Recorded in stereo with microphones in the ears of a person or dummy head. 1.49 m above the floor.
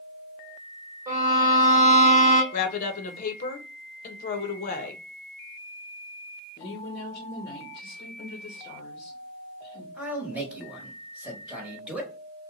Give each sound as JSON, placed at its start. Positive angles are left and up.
{"t": 1.1, "sound": "a violin", "side_deg": -20, "distance_m": 0.7}
{"t": 2.5, "sound": "a woman speaking", "side_deg": 50, "distance_m": 0.8}
{"t": 6.6, "sound": "a woman speaking", "side_deg": 35, "distance_m": 0.8}
{"t": 10.0, "sound": "a man speaking", "side_deg": -5, "distance_m": 1.1}